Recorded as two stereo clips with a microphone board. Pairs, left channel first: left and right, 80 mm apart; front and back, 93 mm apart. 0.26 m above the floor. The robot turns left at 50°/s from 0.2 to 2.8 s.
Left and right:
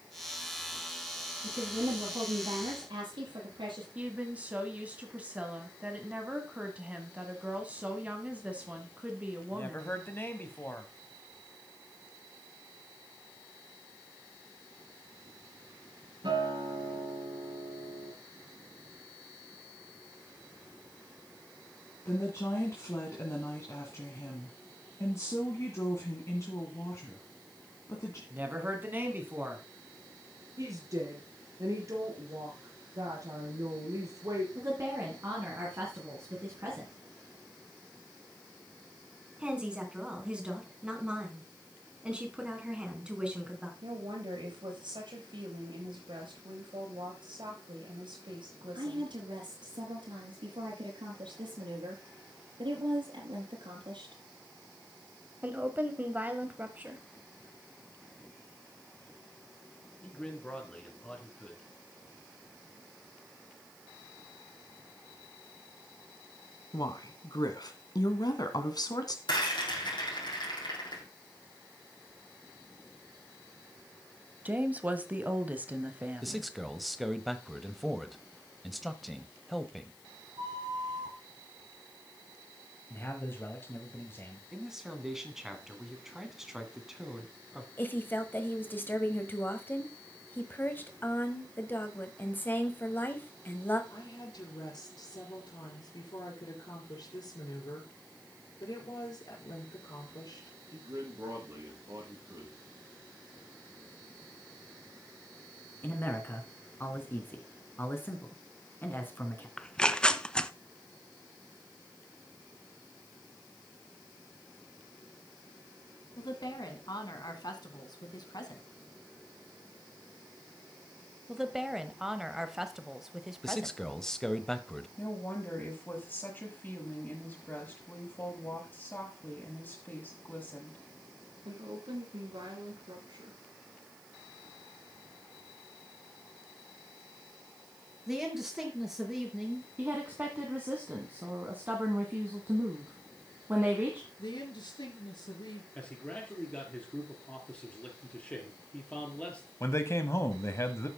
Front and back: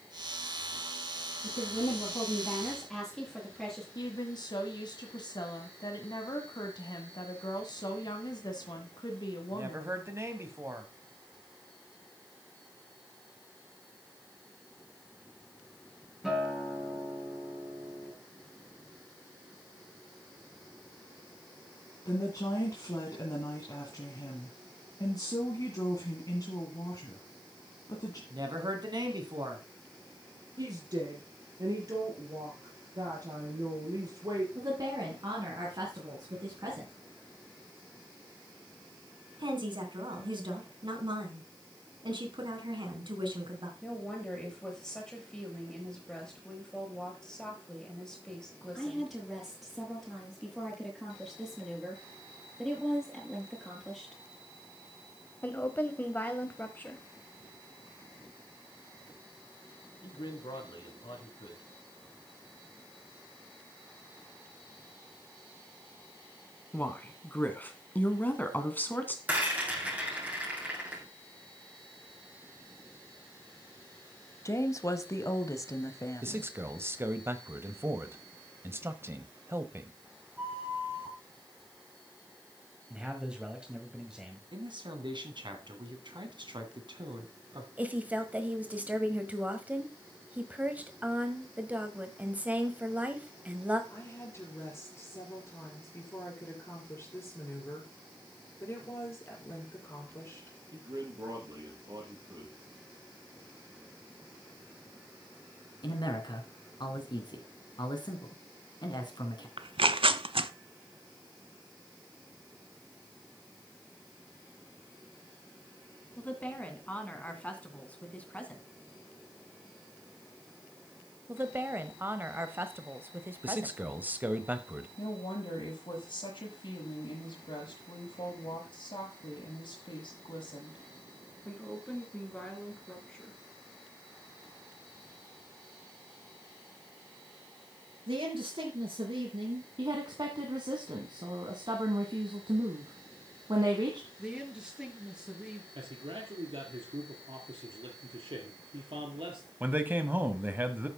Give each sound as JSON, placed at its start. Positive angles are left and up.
{"t": 1.4, "sound": "a woman speaking", "azimuth_deg": -15, "distance_m": 6.0}
{"t": 4.0, "sound": "a woman speaking", "azimuth_deg": -20, "distance_m": 1.7}
{"t": 9.5, "sound": "a man speaking", "azimuth_deg": 140, "distance_m": 1.8}
{"t": 16.2, "sound": "a guitar", "azimuth_deg": -95, "distance_m": 4.5}
{"t": 22.1, "sound": "a woman speaking", "azimuth_deg": 40, "distance_m": 2.0}
{"t": 28.3, "sound": "a man speaking", "azimuth_deg": -150, "distance_m": 2.5}
{"t": 30.6, "sound": "a woman speaking", "azimuth_deg": -135, "distance_m": 5.5}
{"t": 34.5, "sound": "a woman speaking", "azimuth_deg": -140, "distance_m": 3.5}
{"t": 39.4, "sound": "a woman speaking", "azimuth_deg": -165, "distance_m": 3.0}
{"t": 43.8, "sound": "a woman speaking", "azimuth_deg": -85, "distance_m": 7.0}
{"t": 48.7, "sound": "a woman speaking", "azimuth_deg": -90, "distance_m": 7.0}
{"t": 55.4, "sound": "a woman speaking", "azimuth_deg": -45, "distance_m": 1.4}
{"t": 60.0, "sound": "a man speaking", "azimuth_deg": 15, "distance_m": 3.5}
{"t": 66.7, "sound": "a woman speaking", "azimuth_deg": 70, "distance_m": 1.9}
{"t": 69.3, "sound": "a rattle", "azimuth_deg": 105, "distance_m": 5.5}
{"t": 74.5, "sound": "a woman speaking", "azimuth_deg": -30, "distance_m": 1.1}
{"t": 76.2, "sound": "a man speaking", "azimuth_deg": 180, "distance_m": 1.1}
{"t": 80.4, "sound": "a flute", "azimuth_deg": -110, "distance_m": 5.0}
{"t": 82.9, "sound": "a man speaking", "azimuth_deg": 110, "distance_m": 1.6}
{"t": 84.5, "sound": "a man speaking", "azimuth_deg": -175, "distance_m": 2.5}
{"t": 87.8, "sound": "a woman speaking", "azimuth_deg": 125, "distance_m": 1.6}
{"t": 93.9, "sound": "a woman speaking", "azimuth_deg": 60, "distance_m": 5.0}
{"t": 100.7, "sound": "a man speaking", "azimuth_deg": -135, "distance_m": 6.5}
{"t": 105.8, "sound": "a man speaking", "azimuth_deg": 30, "distance_m": 3.0}
{"t": 109.6, "sound": "tearing paper", "azimuth_deg": 170, "distance_m": 0.6}
{"t": 116.2, "sound": "a woman speaking", "azimuth_deg": 70, "distance_m": 2.5}
{"t": 121.3, "sound": "a woman speaking", "azimuth_deg": -170, "distance_m": 1.0}
{"t": 123.4, "sound": "a man speaking", "azimuth_deg": 160, "distance_m": 1.1}
{"t": 125.0, "sound": "a woman speaking", "azimuth_deg": 20, "distance_m": 6.0}
{"t": 131.4, "sound": "a woman speaking", "azimuth_deg": -80, "distance_m": 4.0}
{"t": 138.1, "sound": "a man speaking", "azimuth_deg": -175, "distance_m": 5.0}
{"t": 139.8, "sound": "a woman speaking", "azimuth_deg": -150, "distance_m": 2.0}
{"t": 144.2, "sound": "a man speaking", "azimuth_deg": 100, "distance_m": 5.5}
{"t": 145.8, "sound": "a man speaking", "azimuth_deg": 165, "distance_m": 4.5}
{"t": 149.6, "sound": "a man speaking", "azimuth_deg": 120, "distance_m": 1.6}